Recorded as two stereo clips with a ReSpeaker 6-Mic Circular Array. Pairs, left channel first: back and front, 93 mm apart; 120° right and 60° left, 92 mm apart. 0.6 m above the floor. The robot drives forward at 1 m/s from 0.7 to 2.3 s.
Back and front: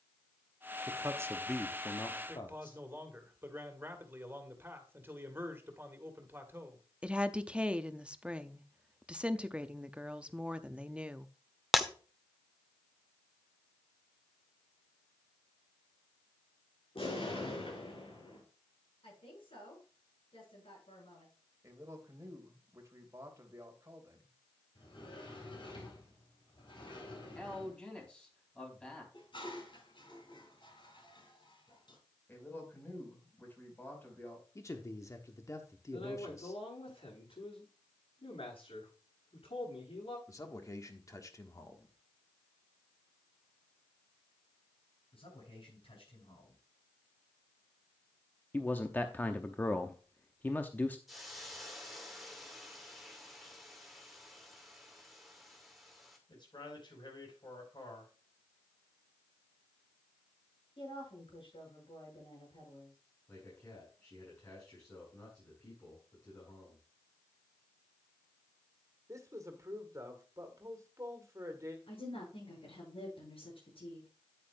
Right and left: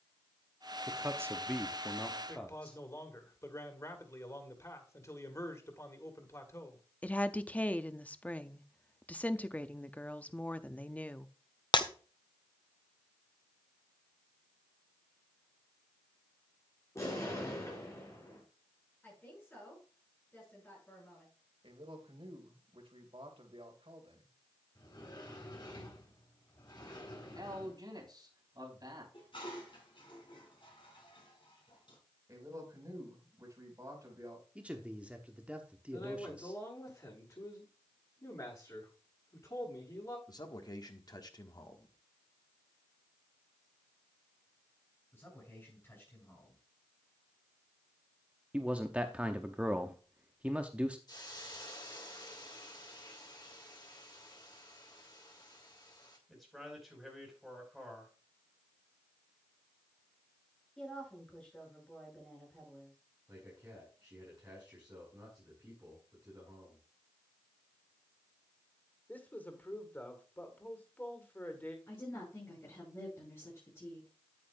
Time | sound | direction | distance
0.9 | a man speaking | 15° left | 1.0 m
2.3 | a man speaking | 65° right | 1.9 m
7.0 | a woman speaking | 65° right | 0.6 m
11.7 | breaking glass | 85° right | 0.9 m
16.9 | an explosion | straight behind | 5.5 m
19.0 | a woman speaking | 170° left | 7 m
21.6 | a man speaking | 60° left | 2.5 m
24.8 | a sliding door | 160° right | 4 m
27.4 | a man speaking | 105° left | 4 m
29.1 | dishes clattering | 150° right | 3.5 m
32.3 | a man speaking | 115° left | 4.5 m
34.5 | a man speaking | 135° left | 1.1 m
35.9 | a man speaking | 175° right | 8 m
40.3 | a man speaking | 140° right | 1.5 m
45.1 | a man speaking | 175° left | 7.5 m
48.5 | a man speaking | 125° left | 0.7 m
51.1 | a hiss | 90° right | 2 m
56.3 | a man speaking | 150° left | 4.5 m
60.8 | a woman speaking | 160° left | 7 m
63.3 | a man speaking | 130° left | 5 m
69.1 | a man speaking | 50° right | 1.8 m
71.9 | a woman speaking | straight behind | 6.5 m